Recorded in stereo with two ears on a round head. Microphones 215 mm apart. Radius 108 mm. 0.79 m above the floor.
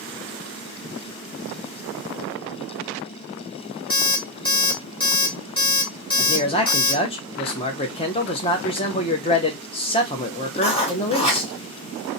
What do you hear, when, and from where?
3.9 s an alarm clock: 20° left (ahead or behind), 1.0 m
6.2 s a man speaking: 25° left (ahead or behind), 0.6 m
10.6 s writing: 25° left (ahead or behind), 0.8 m